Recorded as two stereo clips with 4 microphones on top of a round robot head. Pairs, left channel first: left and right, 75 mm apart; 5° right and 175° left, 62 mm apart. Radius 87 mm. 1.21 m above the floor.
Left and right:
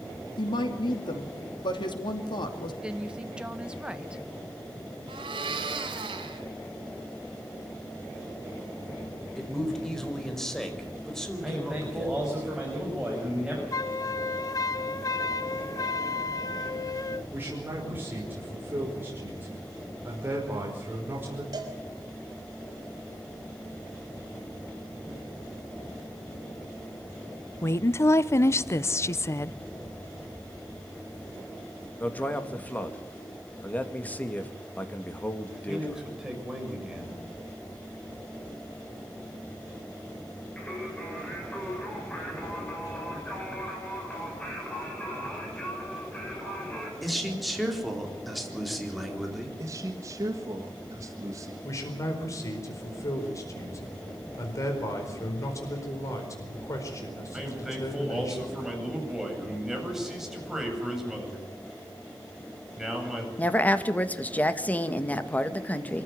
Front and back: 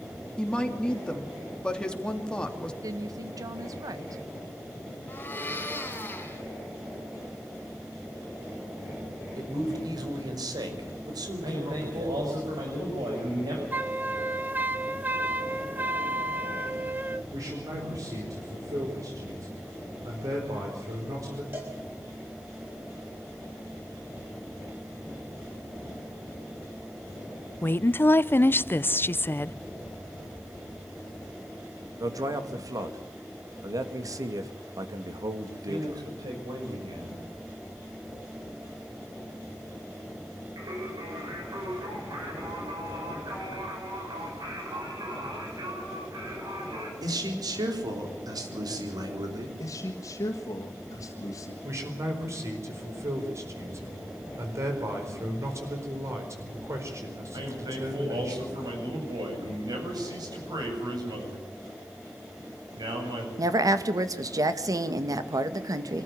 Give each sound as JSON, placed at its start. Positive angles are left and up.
{"t": 0.4, "sound": "a woman speaking", "azimuth_deg": 70, "distance_m": 3.0}
{"t": 2.8, "sound": "a woman speaking", "azimuth_deg": -165, "distance_m": 1.5}
{"t": 5.1, "sound": "a blender", "azimuth_deg": -70, "distance_m": 3.0}
{"t": 9.3, "sound": "a man speaking", "azimuth_deg": 175, "distance_m": 5.0}
{"t": 11.4, "sound": "a man speaking", "azimuth_deg": -170, "distance_m": 6.0}
{"t": 13.7, "sound": "a flute", "azimuth_deg": 120, "distance_m": 1.1}
{"t": 17.3, "sound": "a man speaking", "azimuth_deg": -150, "distance_m": 5.5}
{"t": 21.5, "sound": "a cowbell", "azimuth_deg": -120, "distance_m": 6.0}
{"t": 27.6, "sound": "a woman speaking", "azimuth_deg": 45, "distance_m": 0.8}
{"t": 32.0, "sound": "a man speaking", "azimuth_deg": 160, "distance_m": 2.5}
{"t": 35.5, "sound": "a man speaking", "azimuth_deg": -170, "distance_m": 7.0}
{"t": 40.6, "sound": "singing", "azimuth_deg": 165, "distance_m": 7.0}
{"t": 47.0, "sound": "a man speaking", "azimuth_deg": 180, "distance_m": 4.0}
{"t": 49.6, "sound": "a man speaking", "azimuth_deg": -40, "distance_m": 1.8}
{"t": 51.6, "sound": "a man speaking", "azimuth_deg": 135, "distance_m": 4.5}
{"t": 57.3, "sound": "a man speaking", "azimuth_deg": -175, "distance_m": 8.5}
{"t": 63.4, "sound": "a woman speaking", "azimuth_deg": 160, "distance_m": 1.8}